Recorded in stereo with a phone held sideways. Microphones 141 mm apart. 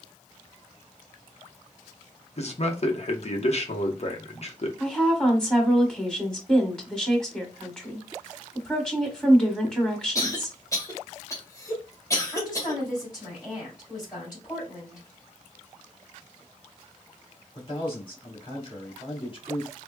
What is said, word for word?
His method had the additional advantage that I have on several occasions been to the Shakespeare country, approaching it from different directions. I'm just on a visit to my aunt, who has gone to Portland. For thousands, on the contrary, bondage proved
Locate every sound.
2.4 s a man speaking: 50° left (ahead or behind), 0.8 m
4.8 s a woman speaking: 5° left (ahead or behind), 1.3 m
10.2 s a cough: 25° left (ahead or behind), 1.5 m
12.3 s a woman speaking: 35° left (ahead or behind), 2.5 m
17.6 s a man speaking: 40° left (ahead or behind), 2 m